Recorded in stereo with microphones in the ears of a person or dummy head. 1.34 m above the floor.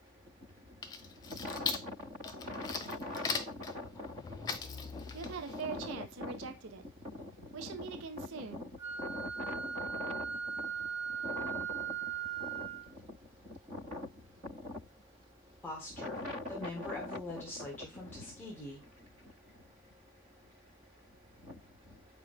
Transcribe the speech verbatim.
You've had a fair chance and rejected it. We shall meet again soon. Foster, the member of the legislature from Tuskegee.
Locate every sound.
0.8 s keys jangling: 20° left (ahead or behind), 0.5 m
5.1 s a woman speaking: 65° right (ahead or behind), 0.6 m
8.8 s a flute: 20° right (ahead or behind), 1.3 m
15.6 s a woman speaking: 15° left (ahead or behind), 1.2 m